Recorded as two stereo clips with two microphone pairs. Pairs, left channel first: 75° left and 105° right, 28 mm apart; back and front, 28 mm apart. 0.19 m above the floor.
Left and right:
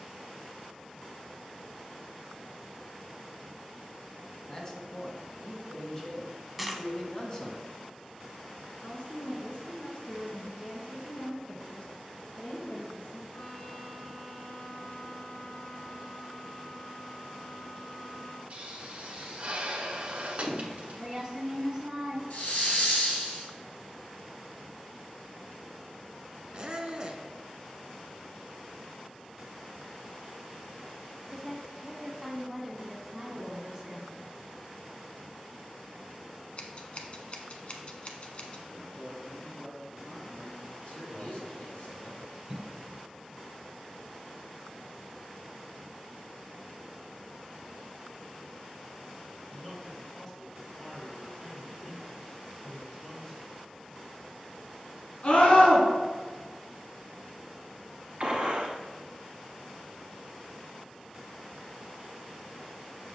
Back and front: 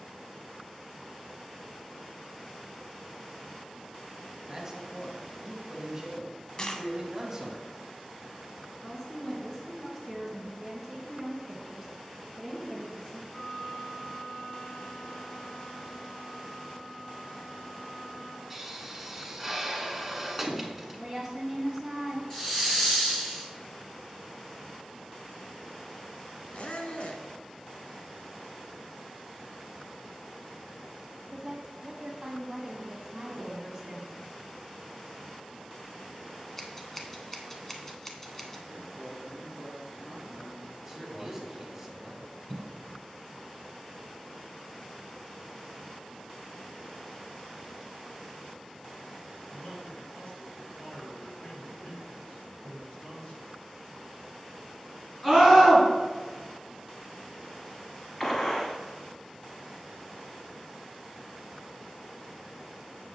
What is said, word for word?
That's the point. When you jail, you've really done something. Honestly, my listening downstairs and began taking down the pictures, but anybody could see. But that's what their final letter to their child boils down to. Important, but not really. Certainly is a case, though. Nothing possible required a repayment of interest, but it has done so.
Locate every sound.
4.5 s a man speaking: 45° left, 1.2 m
6.6 s a dropped coin: 170° left, 0.5 m
8.8 s a woman speaking: 105° left, 1.8 m
13.3 s a violin: 115° left, 1.0 m
18.5 s a pop: 85° right, 0.9 m
21.0 s a woman speaking: 85° right, 1.2 m
22.3 s a hiss: 110° left, 2.5 m
26.5 s a squeak: 165° right, 0.6 m
31.3 s a woman speaking: 30° right, 1.1 m
33.2 s a woman speaking: 75° right, 1.1 m
36.6 s scissors: 105° left, 0.8 m
38.7 s a man speaking: 170° left, 2.5 m
40.9 s a man speaking: 80° left, 2.5 m
42.5 s a cough: 125° right, 1.6 m
49.5 s a man speaking: 150° left, 2 m
55.2 s a scream: 110° left, 1.5 m
58.2 s a gunshot: 120° right, 1.1 m